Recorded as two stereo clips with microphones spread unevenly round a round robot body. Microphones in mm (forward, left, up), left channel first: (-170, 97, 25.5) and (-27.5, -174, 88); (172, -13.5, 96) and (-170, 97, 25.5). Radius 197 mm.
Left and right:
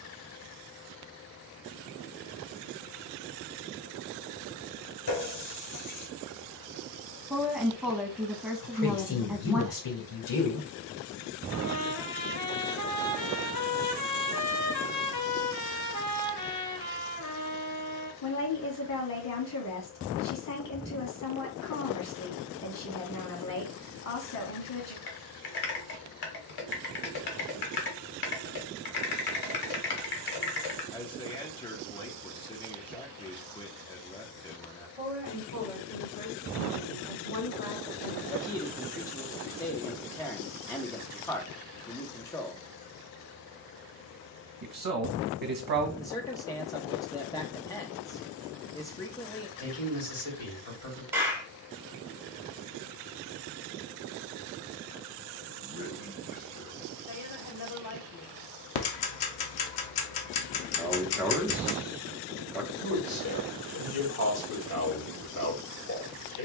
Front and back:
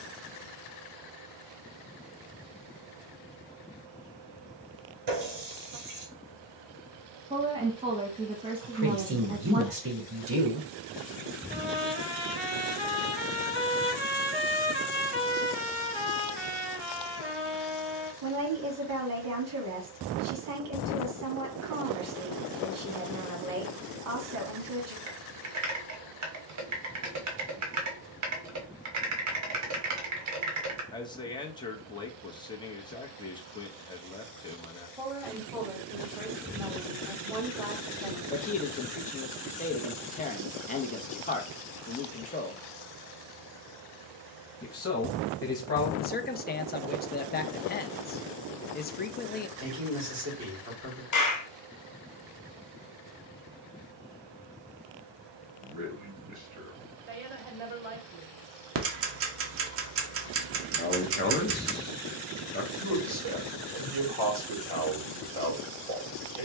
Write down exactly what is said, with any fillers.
Fuller and fuller through the burst of melody Christine, as you one must be. You do. When Lady Isabel lay down to rest, she sank into a somewhat calmer sleep than she had known of late, also into a... As they entered, Blake was sitting exactly as Quint had left him when after... Fuller and fuller through the burst of melody as one glass of heaven. Rashid has been preaching his crusade against the Terrans and against the park, whom we control. If so, it is from... The circumstance on which the fact depends is frequently... Taking Mississippi for perfect... Reggie Fitzgerald. Diana had never liked me. Our encounters? Doctor Moonstep. Engine hospitality without qualification.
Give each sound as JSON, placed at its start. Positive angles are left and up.
{"t": 5.1, "sound": "a running tap", "azimuth_deg": 140, "distance_m": 1.7}
{"t": 7.3, "sound": "a woman speaking", "azimuth_deg": -170, "distance_m": 1.1}
{"t": 8.6, "sound": "a woman speaking", "azimuth_deg": 110, "distance_m": 2.0}
{"t": 11.5, "sound": "a trumpet", "azimuth_deg": 90, "distance_m": 2.0}
{"t": 18.2, "sound": "a woman speaking", "azimuth_deg": 130, "distance_m": 2.0}
{"t": 25.1, "sound": "typing on a keyboard", "azimuth_deg": 115, "distance_m": 1.2}
{"t": 30.9, "sound": "a man speaking", "azimuth_deg": 70, "distance_m": 1.0}
{"t": 35.0, "sound": "a woman speaking", "azimuth_deg": 80, "distance_m": 1.8}
{"t": 38.3, "sound": "a man speaking", "azimuth_deg": 55, "distance_m": 0.9}
{"t": 44.6, "sound": "a man speaking", "azimuth_deg": -85, "distance_m": 1.1}
{"t": 46.0, "sound": "a man speaking", "azimuth_deg": 50, "distance_m": 0.5}
{"t": 49.6, "sound": "a man speaking", "azimuth_deg": 110, "distance_m": 3.0}
{"t": 51.1, "sound": "a clap", "azimuth_deg": 25, "distance_m": 1.1}
{"t": 55.6, "sound": "a man speaking", "azimuth_deg": 125, "distance_m": 3.0}
{"t": 57.1, "sound": "a woman speaking", "azimuth_deg": 105, "distance_m": 3.0}
{"t": 58.8, "sound": "ticking", "azimuth_deg": 105, "distance_m": 0.7}
{"t": 60.7, "sound": "a man speaking", "azimuth_deg": 40, "distance_m": 1.0}
{"t": 62.8, "sound": "a man speaking", "azimuth_deg": 100, "distance_m": 3.0}